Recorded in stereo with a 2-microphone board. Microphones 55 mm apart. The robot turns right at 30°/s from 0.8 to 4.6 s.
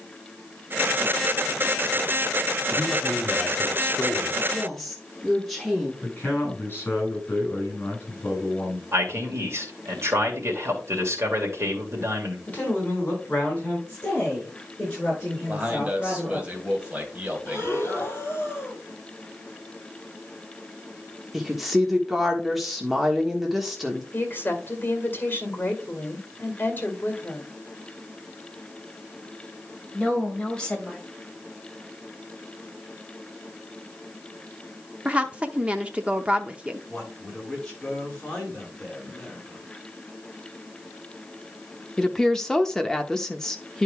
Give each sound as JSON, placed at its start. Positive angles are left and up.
{"t": 2.7, "sound": "a man speaking", "azimuth_deg": 10, "distance_m": 1.5}
{"t": 4.5, "sound": "a woman speaking", "side_deg": 10, "distance_m": 5.5}
{"t": 6.0, "sound": "a man speaking", "side_deg": 35, "distance_m": 6.0}
{"t": 8.9, "sound": "a man speaking", "side_deg": -55, "distance_m": 2.5}
{"t": 12.5, "sound": "a man speaking", "side_deg": 25, "distance_m": 5.0}
{"t": 13.9, "sound": "a woman speaking", "side_deg": 20, "distance_m": 6.5}
{"t": 15.5, "sound": "a man speaking", "side_deg": -25, "distance_m": 2.5}
{"t": 17.5, "sound": "breathing", "side_deg": 50, "distance_m": 2.5}
{"t": 21.3, "sound": "a woman speaking", "side_deg": 0, "distance_m": 1.2}
{"t": 24.1, "sound": "a woman speaking", "side_deg": 35, "distance_m": 2.0}
{"t": 29.9, "sound": "a woman speaking", "side_deg": 15, "distance_m": 2.0}
{"t": 35.0, "sound": "a woman speaking", "side_deg": -20, "distance_m": 0.7}
{"t": 36.9, "sound": "a man speaking", "side_deg": 20, "distance_m": 5.5}
{"t": 42.0, "sound": "a woman speaking", "side_deg": 10, "distance_m": 0.8}